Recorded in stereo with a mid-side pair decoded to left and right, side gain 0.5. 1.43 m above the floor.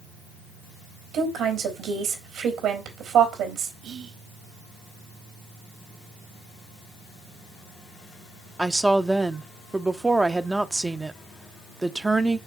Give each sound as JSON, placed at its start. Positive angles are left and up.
{"t": 1.1, "sound": "a woman speaking", "azimuth_deg": -70, "distance_m": 3.5}
{"t": 3.8, "sound": "whispering", "azimuth_deg": -65, "distance_m": 3.0}
{"t": 8.6, "sound": "a woman speaking", "azimuth_deg": -15, "distance_m": 0.9}